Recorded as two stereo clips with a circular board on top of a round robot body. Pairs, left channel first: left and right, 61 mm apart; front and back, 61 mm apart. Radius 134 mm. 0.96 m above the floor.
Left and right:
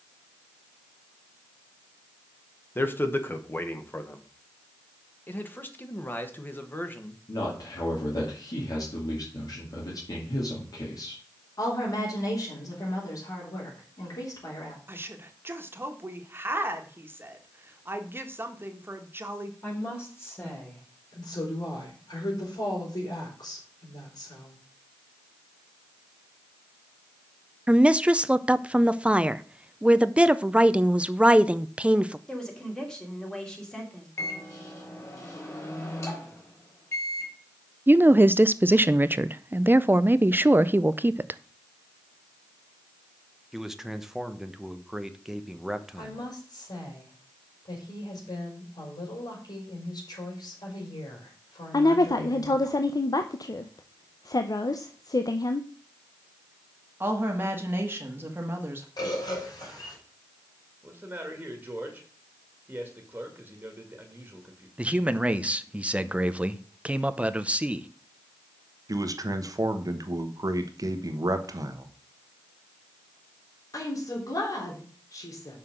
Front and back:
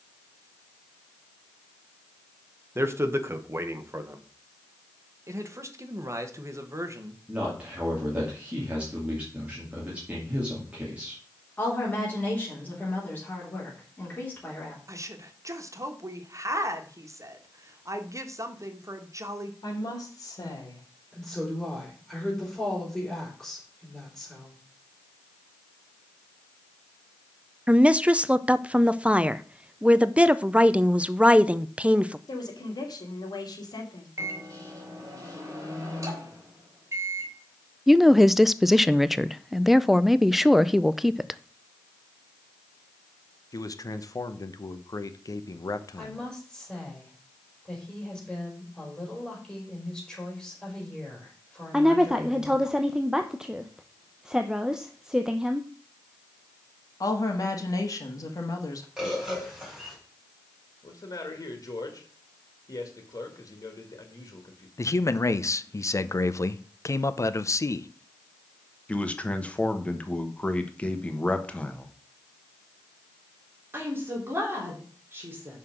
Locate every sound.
2.8 s a man speaking: 140° left, 1.4 m
5.3 s a man speaking: 145° left, 1.6 m
7.3 s a man speaking: 110° left, 2.5 m
11.6 s a woman speaking: 65° left, 3.5 m
14.9 s a woman speaking: 145° right, 1.4 m
19.6 s a woman speaking: 35° left, 3 m
21.1 s a woman speaking: 85° left, 5 m
27.7 s a woman speaking: 140° right, 0.7 m
32.3 s a woman speaking: 10° left, 2.5 m
34.2 s a microwave: 135° left, 4 m
37.9 s a woman speaking: 100° right, 0.7 m
43.5 s a man speaking: 5° right, 1.1 m
46.0 s a woman speaking: 80° left, 5 m
51.7 s a woman speaking: 100° left, 0.8 m
57.0 s a woman speaking: 30° right, 1.5 m
59.0 s a bird: 100° left, 5 m
60.8 s a man speaking: 25° right, 2 m
64.8 s a man speaking: 25° right, 0.8 m
68.9 s a man speaking: 70° right, 1.4 m
73.7 s a woman speaking: 125° left, 3.5 m